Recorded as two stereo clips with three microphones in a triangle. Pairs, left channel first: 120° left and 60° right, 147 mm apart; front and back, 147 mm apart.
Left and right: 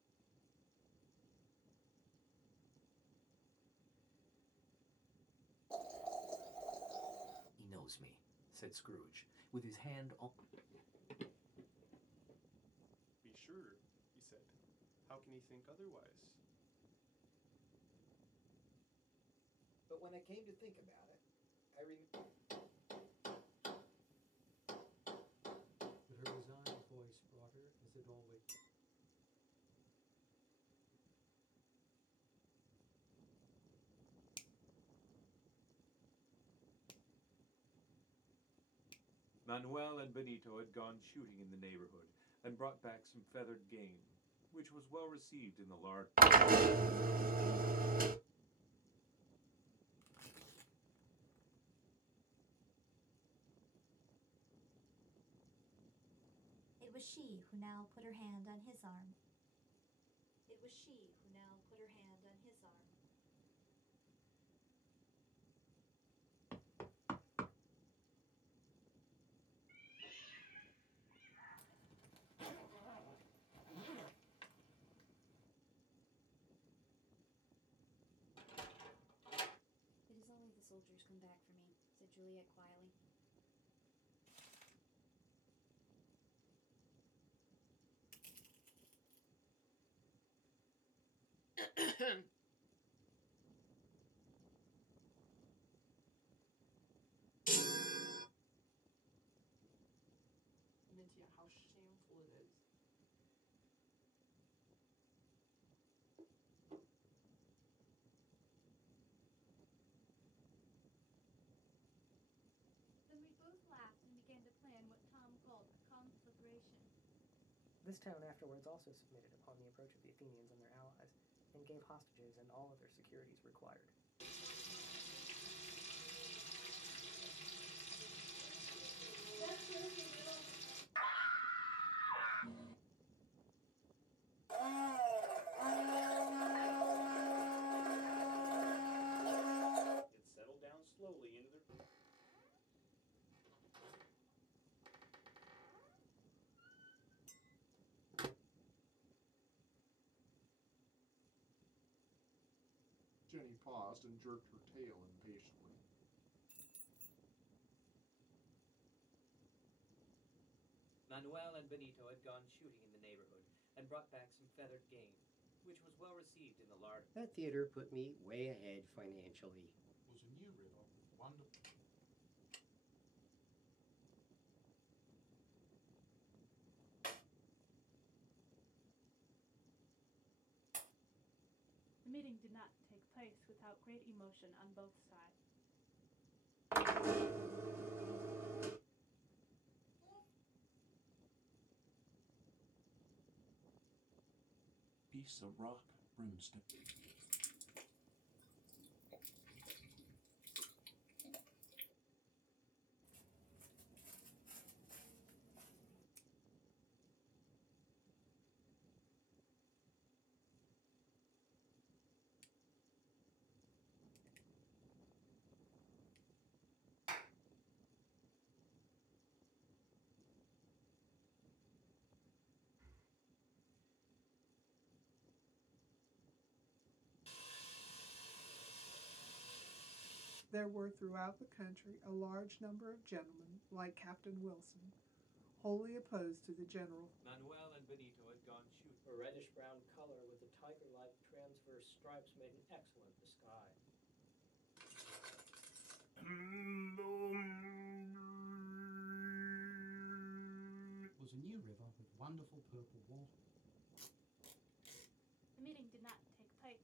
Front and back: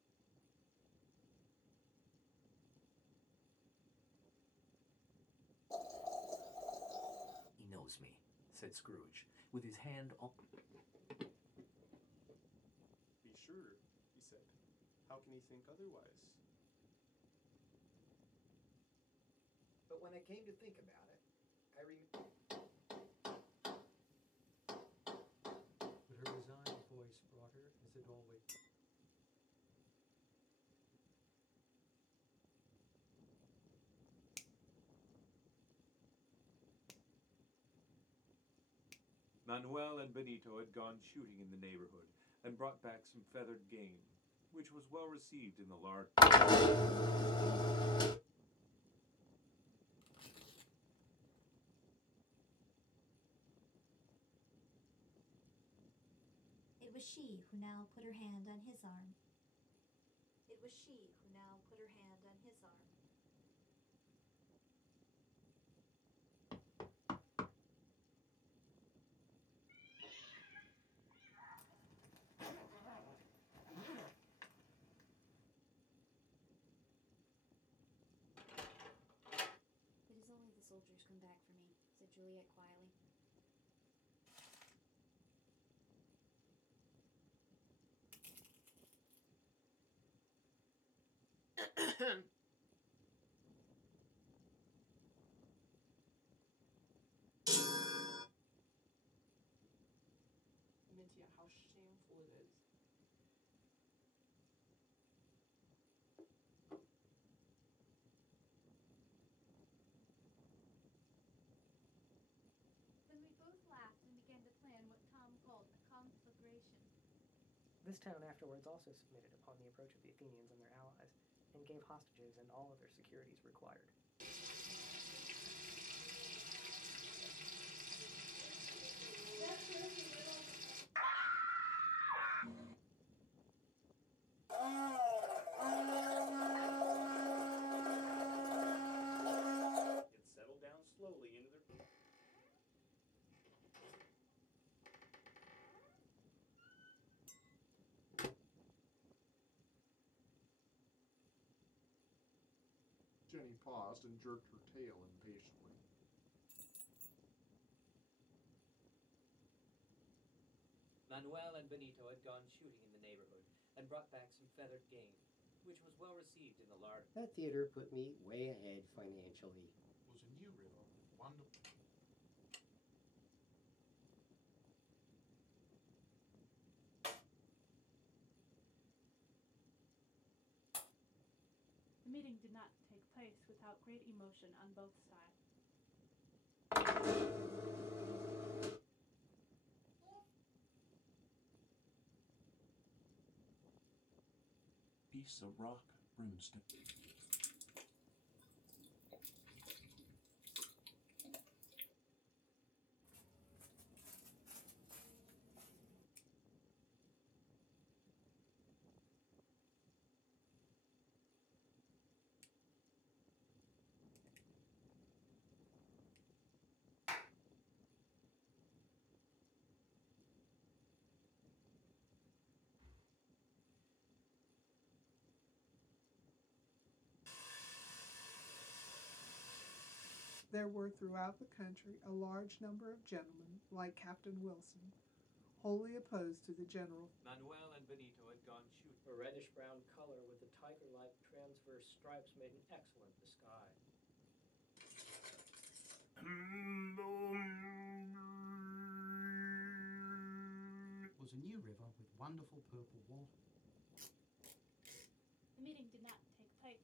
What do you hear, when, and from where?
5.7 s boiling: 45° left, 1.5 m
7.6 s a man speaking: 65° left, 0.9 m
10.4 s running footsteps: 70° left, 1.1 m; by 12.4 s 155° left, 0.9 m
13.2 s a man speaking: 45° left, 0.8 m
19.9 s a man speaking: 80° left, 1.7 m
22.1 s a thud: 95° left, 1.8 m
26.1 s a man speaking: 85° right, 1.3 m
28.5 s a clink: 80° left, 1.4 m
34.4 s a finger snap: 90° left, 0.5 m
39.5 s a man speaking: 140° left, 0.7 m
46.2 s a drill: 60° right, 0.7 m
50.0 s tearing paper: 50° left, 0.7 m
56.8 s a woman speaking: 15° left, 1.3 m
60.5 s a woman speaking: 90° left, 2 m
66.5 s knocking: 50° left, 0.8 m
69.7 s a cat meowing: 120° left, 1.0 m
71.6 s a zipper: 65° left, 1.2 m
78.4 s a sliding door: 80° left, 1.2 m
80.1 s a woman speaking: 125° left, 1.0 m
84.3 s crumpling: 95° left, 2 m
88.1 s crushing: 100° left, 1.4 m
91.6 s throat clearing: 110° left, 0.6 m
97.5 s a chime: 120° left, 0.8 m
100.9 s a woman speaking: 155° left, 1.9 m
106.2 s dishes clattering: 90° right, 1.0 m
113.1 s a woman speaking: 110° left, 2 m
117.8 s a man speaking: 110° left, 0.6 m
124.2 s frying: 160° left, 0.9 m
130.9 s a scream: 135° left, 0.8 m
134.5 s a blender: 150° left, 1.3 m
140.1 s a man speaking: 70° left, 1.6 m
141.7 s a door slam: 10° right, 0.6 m
147.3 s a clink: 135° left, 1.1 m
153.3 s a man speaking: 35° right, 1.1 m
156.5 s keys jangling: 20° left, 0.7 m
161.1 s a man speaking: 140° left, 1.2 m
167.2 s a man speaking: 25° left, 0.7 m
170.1 s a man speaking: 85° left, 2 m
171.5 s a camera shutter: 135° left, 1.4 m
177.0 s breaking glass: 135° left, 1.6 m
180.7 s a pop: 50° right, 0.7 m
182.1 s a woman speaking: 55° left, 0.8 m
186.7 s a drill: 120° right, 0.8 m
190.0 s a child speaking: 125° left, 1.7 m
195.1 s a man speaking: 30° right, 0.9 m
196.7 s crushing: 130° left, 1.3 m
203.0 s footsteps: 95° left, 1.9 m; by 206.1 s 160° left, 1.2 m
206.2 s scissors: 10° left, 0.8 m
212.4 s a crack: 110° left, 0.9 m
217.1 s a clap: 100° right, 1.2 m
222.8 s breathing: 125° right, 0.7 m
227.3 s sawing: 70° left, 0.7 m
230.5 s a woman speaking: 25° right, 0.6 m
237.2 s a man speaking: 85° left, 1.4 m
239.1 s a man speaking: 85° left, 1.7 m
244.8 s keys jangling: 20° left, 1.6 m
246.2 s singing: 90° left, 1.5 m
251.2 s a man speaking: 90° right, 1.2 m
254.0 s tape being pulled: 170° left, 0.7 m
255.6 s a woman speaking: 165° right, 1.0 m